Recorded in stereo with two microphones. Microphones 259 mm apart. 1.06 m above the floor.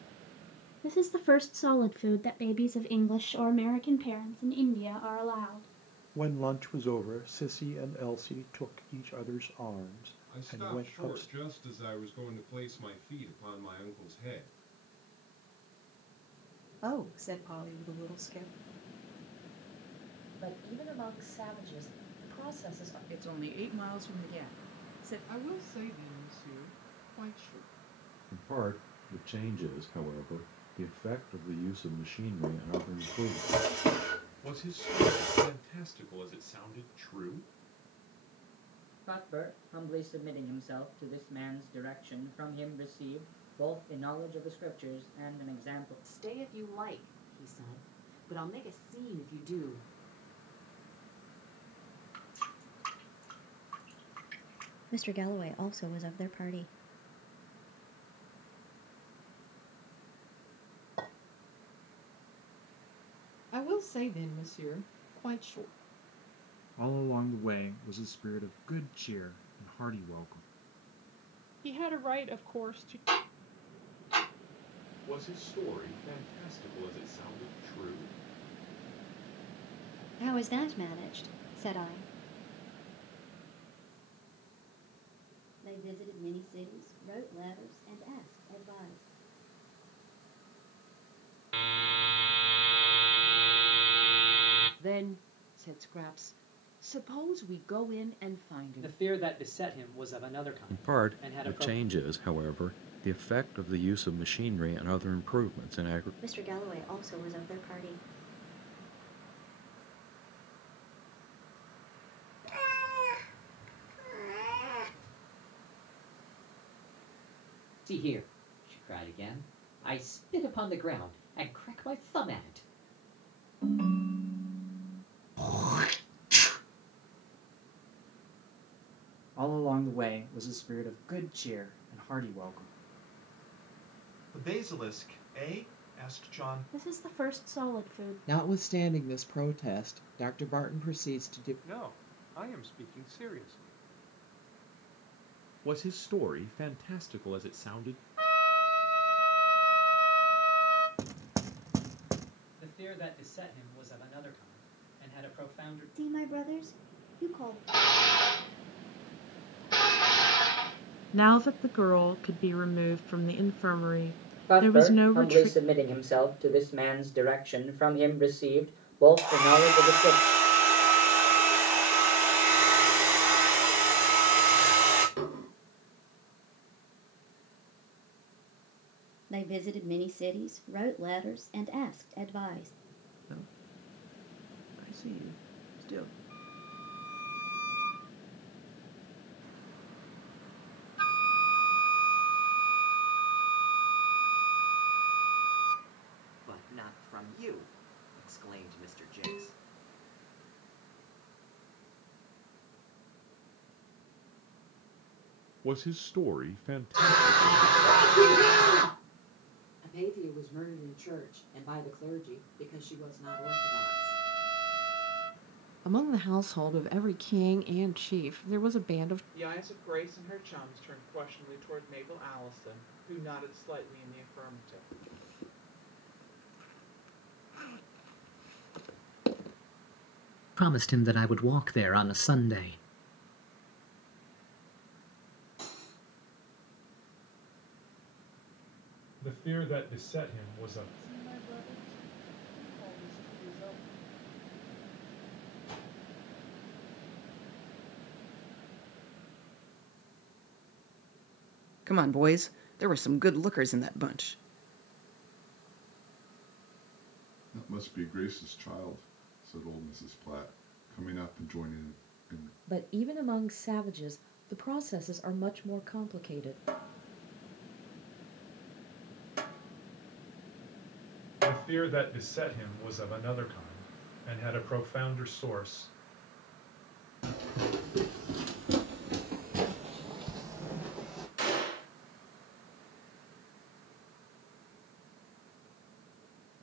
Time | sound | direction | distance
0.8 | a woman speaking | 40° left (ahead or behind) | 0.6 m
6.2 | a man speaking | 10° left (ahead or behind) | 1.1 m
10.3 | a man speaking | 30° left (ahead or behind) | 5 m
16.8 | a woman speaking | 10° right (ahead or behind) | 2 m
20.4 | a woman speaking | 10° left (ahead or behind) | 6.5 m
23.1 | a woman speaking | 45° right (ahead or behind) | 1.6 m
25.3 | a woman speaking | 80° right | 1.4 m
28.3 | a man speaking | 30° right (ahead or behind) | 1.4 m
32.4 | a drawer | 10° left (ahead or behind) | 6 m
34.4 | a man speaking | 30° left (ahead or behind) | 5.5 m
39.1 | a man speaking | 50° right (ahead or behind) | 2.5 m
46.0 | a woman speaking | 10° right (ahead or behind) | 3.5 m
52.1 | a running tap | 5° left (ahead or behind) | 6 m
54.9 | a woman speaking | 30° left (ahead or behind) | 0.7 m
61.0 | a clink | 35° right (ahead or behind) | 3 m
63.5 | a woman speaking | 25° left (ahead or behind) | 1.4 m
66.8 | a man speaking | 75° left (ahead or behind) | 0.5 m
71.6 | a woman speaking | 25° right (ahead or behind) | 1.0 m
73.1 | ticking | 20° left (ahead or behind) | 3.5 m
75.1 | a man speaking | 25° left (ahead or behind) | 4 m
80.2 | a woman speaking | 25° left (ahead or behind) | 1.1 m
85.6 | a woman speaking | 25° right (ahead or behind) | 2 m
91.5 | a buzzer | 50° right (ahead or behind) | 1.0 m
94.8 | a woman speaking | 40° right (ahead or behind) | 0.9 m
98.8 | a man speaking | 15° right (ahead or behind) | 2.5 m
100.7 | a man speaking | 50° right (ahead or behind) | 0.5 m
106.2 | a woman speaking | 5° right (ahead or behind) | 2 m
112.4 | a cat meowing | 35° right (ahead or behind) | 2 m
117.9 | a man speaking | 20° left (ahead or behind) | 2.5 m
123.6 | a ringtone | 25° right (ahead or behind) | 2.5 m
125.4 | throat clearing | 55° left (ahead or behind) | 1.7 m
129.4 | a man speaking | 15° right (ahead or behind) | 1.7 m
134.3 | a man speaking | 5° right (ahead or behind) | 4.5 m
136.7 | a woman speaking | 10° right (ahead or behind) | 2 m
138.3 | a woman speaking | 35° left (ahead or behind) | 0.7 m
141.6 | a man speaking | centre (ahead or behind) | 1.8 m
145.7 | a man speaking | 60° right (ahead or behind) | 0.7 m
148.2 | a trumpet | 70° right (ahead or behind) | 2 m
151.0 | knocking | 10° right (ahead or behind) | 0.5 m
152.6 | a man speaking | 20° left (ahead or behind) | 6 m
155.9 | a woman speaking | 25° right (ahead or behind) | 2.5 m
157.7 | dishes clattering | 15° left (ahead or behind) | 2 m
161.1 | a woman speaking | 65° left (ahead or behind) | 0.6 m
164.5 | a man speaking | 40° right (ahead or behind) | 4 m
169.2 | a hair dryer | 10° right (ahead or behind) | 3 m
175.2 | dishes clattering | 65° right (ahead or behind) | 1.9 m
179.3 | a woman speaking | 25° right (ahead or behind) | 2 m
183.3 | a man speaking | 75° right (ahead or behind) | 1.4 m
186.3 | a violin | 5° right (ahead or behind) | 2.5 m
191.0 | a flute | 20° left (ahead or behind) | 0.6 m
196.5 | a man speaking | 60° right (ahead or behind) | 2.5 m
199.2 | dishes clattering | 25° right (ahead or behind) | 2.5 m
205.6 | a man speaking | 50° right (ahead or behind) | 0.6 m
206.9 | a scream | 30° left (ahead or behind) | 5.5 m
209.8 | a woman speaking | 30° left (ahead or behind) | 3 m
213.3 | a trumpet | 15° right (ahead or behind) | 0.7 m
215.8 | a woman speaking | 75° right (ahead or behind) | 0.7 m
219.3 | a woman speaking | 45° right (ahead or behind) | 4 m
224.9 | a zipper | 70° left (ahead or behind) | 0.8 m
230.6 | a man speaking | 55° left (ahead or behind) | 0.6 m
235.6 | cutlery clinking | 20° left (ahead or behind) | 4.5 m
239.2 | a man speaking | 20° left (ahead or behind) | 5 m
241.0 | a woman speaking | 10° left (ahead or behind) | 5.5 m
245.7 | a whoosh | 20° left (ahead or behind) | 4.5 m
251.9 | a woman speaking | 40° right (ahead or behind) | 0.6 m
257.5 | a man speaking | 5° left (ahead or behind) | 6 m
262.7 | a woman speaking | 35° right (ahead or behind) | 1.5 m
266.7 | a cupboard door | 35° right (ahead or behind) | 1.2 m
271.4 | a man speaking | 10° left (ahead or behind) | 5 m
277.2 | footsteps | 65° right (ahead or behind) | 2.5 m
281.4 | a gunshot | 30° left (ahead or behind) | 6 m